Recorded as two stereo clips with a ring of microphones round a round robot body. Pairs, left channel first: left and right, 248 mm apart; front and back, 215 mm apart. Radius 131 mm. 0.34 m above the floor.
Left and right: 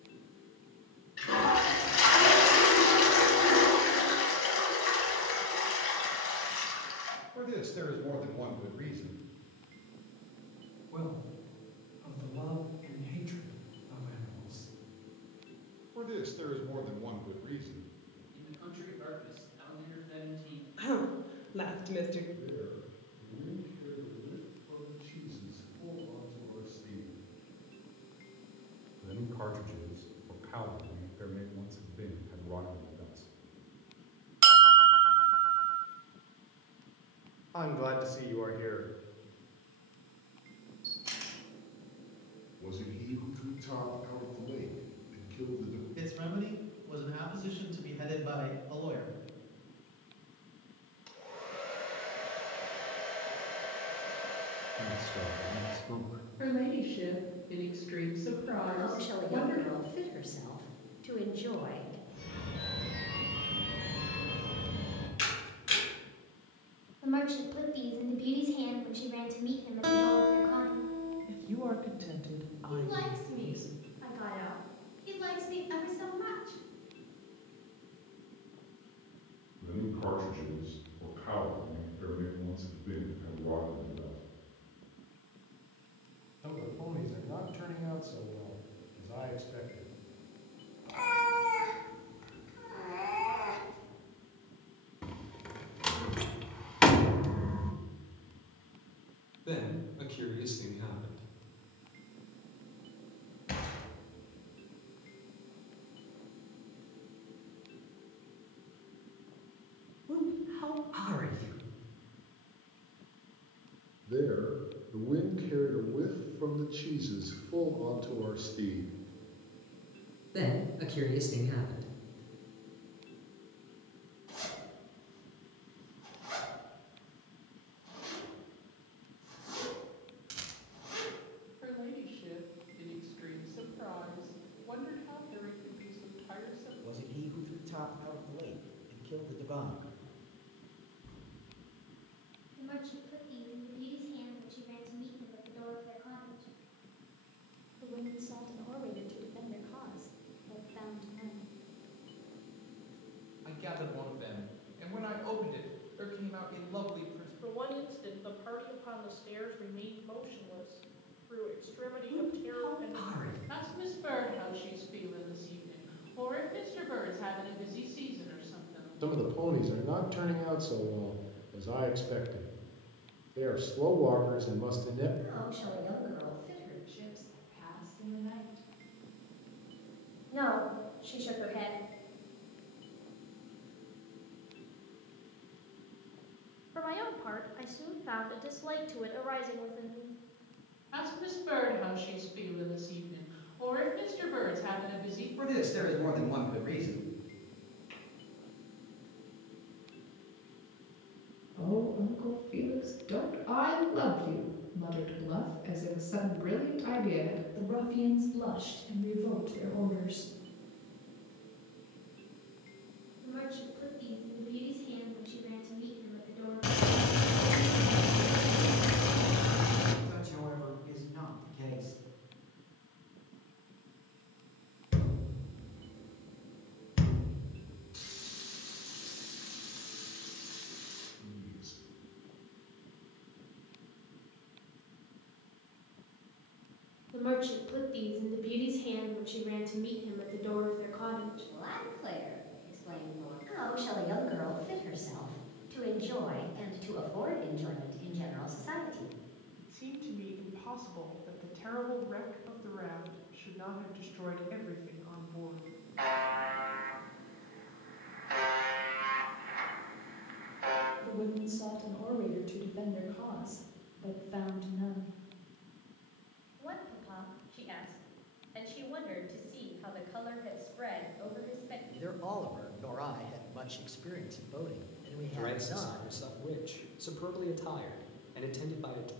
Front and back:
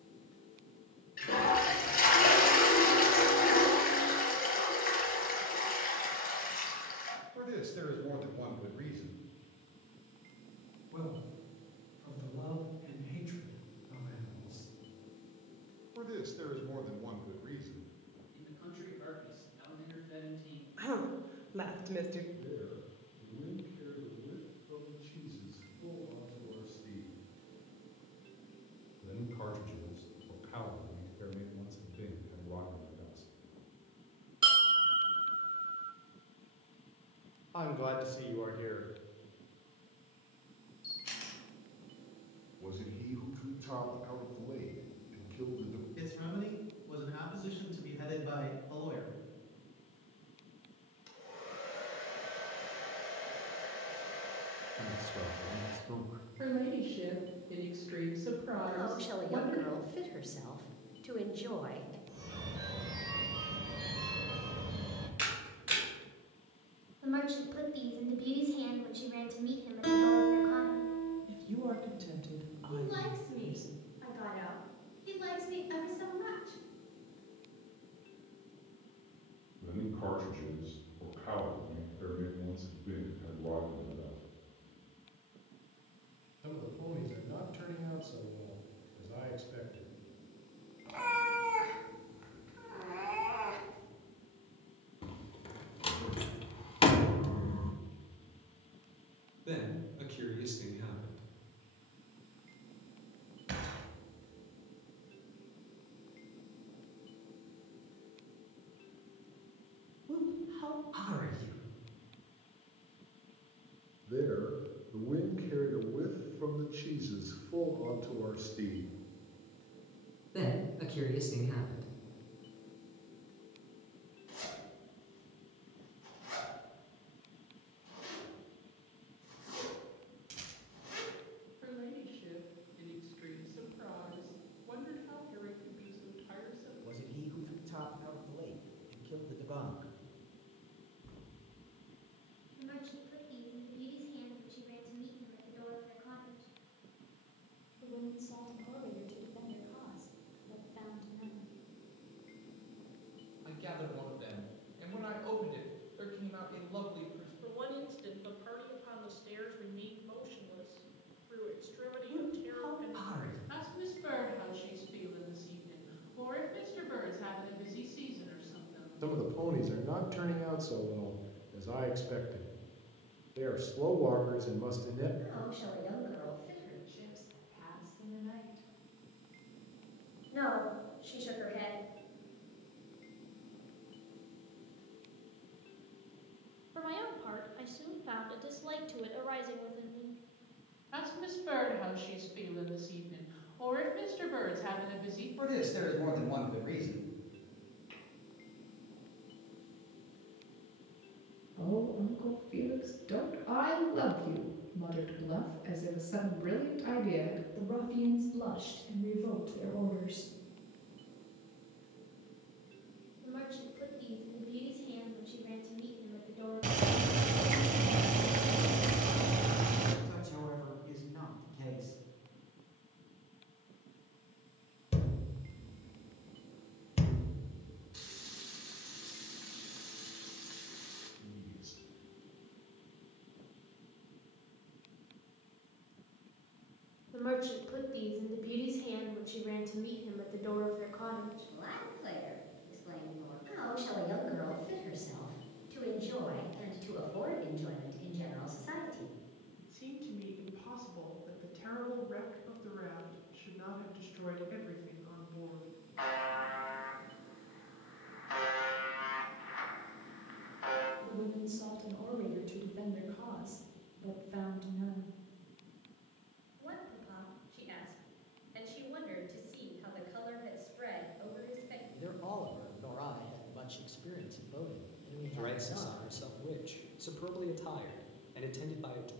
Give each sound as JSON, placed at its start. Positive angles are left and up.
{"t": 1.2, "sound": "a toilet flushing", "azimuth_deg": 50, "distance_m": 0.9}
{"t": 7.3, "sound": "a man speaking", "azimuth_deg": -155, "distance_m": 1.1}
{"t": 10.9, "sound": "a man speaking", "azimuth_deg": 20, "distance_m": 3.0}
{"t": 15.9, "sound": "a man speaking", "azimuth_deg": -130, "distance_m": 0.9}
{"t": 18.3, "sound": "a man speaking", "azimuth_deg": -15, "distance_m": 2.5}
{"t": 20.8, "sound": "a woman speaking", "azimuth_deg": 115, "distance_m": 1.1}
{"t": 22.3, "sound": "a man speaking", "azimuth_deg": -10, "distance_m": 2.5}
{"t": 29.0, "sound": "a man speaking", "azimuth_deg": -20, "distance_m": 1.1}
{"t": 34.4, "sound": "a bell", "azimuth_deg": -105, "distance_m": 0.6}
{"t": 37.5, "sound": "a man speaking", "azimuth_deg": 30, "distance_m": 0.9}
{"t": 40.8, "sound": "a camera shutter", "azimuth_deg": -15, "distance_m": 2.0}
{"t": 42.6, "sound": "a man speaking", "azimuth_deg": 105, "distance_m": 1.7}
{"t": 46.0, "sound": "a man speaking", "azimuth_deg": -35, "distance_m": 1.9}
{"t": 51.1, "sound": "a hair dryer", "azimuth_deg": 5, "distance_m": 1.2}
{"t": 54.8, "sound": "a man speaking", "azimuth_deg": 130, "distance_m": 0.9}
{"t": 56.4, "sound": "a woman speaking", "azimuth_deg": 115, "distance_m": 1.6}
{"t": 58.7, "sound": "a woman speaking", "azimuth_deg": 90, "distance_m": 0.9}
{"t": 62.1, "sound": "a phone ringing", "azimuth_deg": 110, "distance_m": 1.2}
{"t": 65.2, "sound": "a camera shutter", "azimuth_deg": 100, "distance_m": 2.5}
{"t": 67.0, "sound": "a woman speaking", "azimuth_deg": 150, "distance_m": 1.8}
{"t": 69.8, "sound": "a guitar", "azimuth_deg": -20, "distance_m": 1.9}
{"t": 71.3, "sound": "a woman speaking", "azimuth_deg": -165, "distance_m": 0.9}
{"t": 72.7, "sound": "a woman speaking", "azimuth_deg": 35, "distance_m": 2.5}
{"t": 79.6, "sound": "a man speaking", "azimuth_deg": 65, "distance_m": 2.0}
{"t": 86.4, "sound": "a man speaking", "azimuth_deg": 170, "distance_m": 1.8}
{"t": 90.8, "sound": "a cat meowing", "azimuth_deg": 95, "distance_m": 1.4}
{"t": 95.0, "sound": "a door slam", "azimuth_deg": 5, "distance_m": 0.7}
{"t": 99.5, "sound": "a man speaking", "azimuth_deg": 150, "distance_m": 1.6}
{"t": 103.5, "sound": "a gunshot", "azimuth_deg": 145, "distance_m": 1.0}
{"t": 110.1, "sound": "a man speaking", "azimuth_deg": -155, "distance_m": 1.5}
{"t": 114.1, "sound": "a man speaking", "azimuth_deg": -125, "distance_m": 0.9}
{"t": 120.3, "sound": "a man speaking", "azimuth_deg": -80, "distance_m": 1.8}
{"t": 124.3, "sound": "a zipper", "azimuth_deg": 15, "distance_m": 2.5}
{"t": 130.3, "sound": "a rattle", "azimuth_deg": -120, "distance_m": 0.8}
{"t": 131.6, "sound": "a woman speaking", "azimuth_deg": 165, "distance_m": 1.7}
{"t": 136.8, "sound": "a man speaking", "azimuth_deg": -135, "distance_m": 1.0}
{"t": 141.0, "sound": "writing", "azimuth_deg": 75, "distance_m": 2.0}
{"t": 142.6, "sound": "a woman speaking", "azimuth_deg": 15, "distance_m": 2.5}
{"t": 147.8, "sound": "a woman speaking", "azimuth_deg": -10, "distance_m": 1.0}
{"t": 153.4, "sound": "a man speaking", "azimuth_deg": -145, "distance_m": 1.5}
{"t": 157.4, "sound": "a woman speaking", "azimuth_deg": 170, "distance_m": 1.5}
{"t": 162.1, "sound": "a man speaking", "azimuth_deg": 110, "distance_m": 2.5}
{"t": 163.5, "sound": "a woman speaking", "azimuth_deg": 5, "distance_m": 2.5}
{"t": 169.0, "sound": "a man speaking", "azimuth_deg": -130, "distance_m": 0.9}
{"t": 175.2, "sound": "a woman speaking", "azimuth_deg": -50, "distance_m": 2.0}
{"t": 176.9, "sound": "a woman speaking", "azimuth_deg": 20, "distance_m": 3.0}
{"t": 180.3, "sound": "a woman speaking", "azimuth_deg": 25, "distance_m": 2.0}
{"t": 186.8, "sound": "a woman speaking", "azimuth_deg": 160, "distance_m": 0.9}
{"t": 190.9, "sound": "a woman speaking", "azimuth_deg": 85, "distance_m": 2.5}
{"t": 195.4, "sound": "a man speaking", "azimuth_deg": 70, "distance_m": 2.5}
{"t": 197.9, "sound": "tapping", "azimuth_deg": 65, "distance_m": 3.5}
{"t": 201.6, "sound": "a woman speaking", "azimuth_deg": 40, "distance_m": 3.5}
{"t": 207.6, "sound": "a woman speaking", "azimuth_deg": 60, "distance_m": 1.8}
{"t": 213.2, "sound": "a woman speaking", "azimuth_deg": 70, "distance_m": 2.5}
{"t": 216.6, "sound": "boiling", "azimuth_deg": 125, "distance_m": 0.8}
{"t": 220.1, "sound": "a man speaking", "azimuth_deg": 75, "distance_m": 3.0}
{"t": 224.9, "sound": "a thud", "azimuth_deg": 60, "distance_m": 0.8}
{"t": 227.9, "sound": "frying", "azimuth_deg": 85, "distance_m": 3.5}
{"t": 231.2, "sound": "a man speaking", "azimuth_deg": 45, "distance_m": 2.5}
{"t": 237.1, "sound": "a woman speaking", "azimuth_deg": 60, "distance_m": 1.2}
{"t": 241.5, "sound": "a woman speaking", "azimuth_deg": 20, "distance_m": 2.5}
{"t": 243.5, "sound": "a woman speaking", "azimuth_deg": 5, "distance_m": 3.0}
{"t": 249.6, "sound": "a woman speaking", "azimuth_deg": 10, "distance_m": 2.0}
{"t": 256.0, "sound": "a buzzer", "azimuth_deg": -35, "distance_m": 0.8}
{"t": 261.0, "sound": "a woman speaking", "azimuth_deg": 165, "distance_m": 1.3}
{"t": 266.6, "sound": "a woman speaking", "azimuth_deg": 175, "distance_m": 1.8}
{"t": 271.9, "sound": "a man speaking", "azimuth_deg": 5, "distance_m": 0.8}
{"t": 275.3, "sound": "a man speaking", "azimuth_deg": 40, "distance_m": 0.9}